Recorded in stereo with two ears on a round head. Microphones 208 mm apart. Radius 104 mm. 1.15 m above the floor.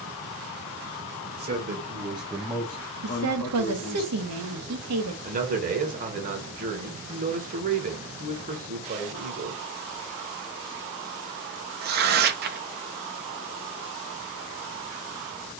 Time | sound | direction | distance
1.4 | a man speaking | 45° right (ahead or behind) | 1.1 m
3.0 | a woman speaking | 75° right (ahead or behind) | 0.9 m
5.2 | a man speaking | 35° right (ahead or behind) | 1.1 m
11.8 | tearing paper | 45° right (ahead or behind) | 0.5 m